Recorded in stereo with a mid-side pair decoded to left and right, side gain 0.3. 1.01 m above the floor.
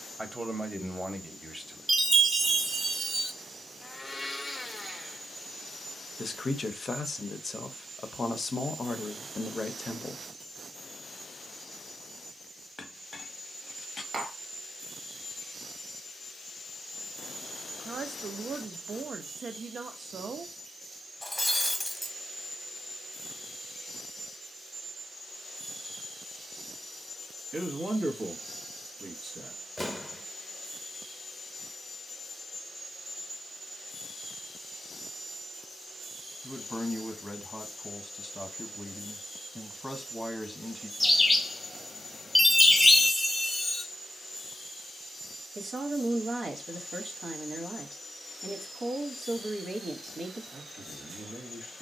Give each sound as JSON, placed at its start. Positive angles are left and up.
{"t": 0.2, "sound": "a man speaking", "azimuth_deg": -15, "distance_m": 0.8}
{"t": 1.9, "sound": "a chime", "azimuth_deg": -60, "distance_m": 0.8}
{"t": 3.8, "sound": "a blender", "azimuth_deg": 10, "distance_m": 0.6}
{"t": 6.2, "sound": "a man speaking", "azimuth_deg": 45, "distance_m": 0.6}
{"t": 12.8, "sound": "a clink", "azimuth_deg": 40, "distance_m": 0.7}
{"t": 14.1, "sound": "tapping", "azimuth_deg": -65, "distance_m": 0.9}
{"t": 17.8, "sound": "a woman speaking", "azimuth_deg": -65, "distance_m": 0.5}
{"t": 21.2, "sound": "breaking glass", "azimuth_deg": 5, "distance_m": 0.9}
{"t": 27.5, "sound": "a man speaking", "azimuth_deg": -55, "distance_m": 0.9}
{"t": 29.8, "sound": "an explosion", "azimuth_deg": 5, "distance_m": 0.7}
{"t": 36.4, "sound": "a man speaking", "azimuth_deg": 10, "distance_m": 1.0}
{"t": 41.0, "sound": "a bird", "azimuth_deg": 25, "distance_m": 0.7}
{"t": 42.4, "sound": "a chime", "azimuth_deg": 20, "distance_m": 0.7}
{"t": 45.5, "sound": "a woman speaking", "azimuth_deg": -65, "distance_m": 1.0}
{"t": 50.5, "sound": "a man speaking", "azimuth_deg": -65, "distance_m": 1.0}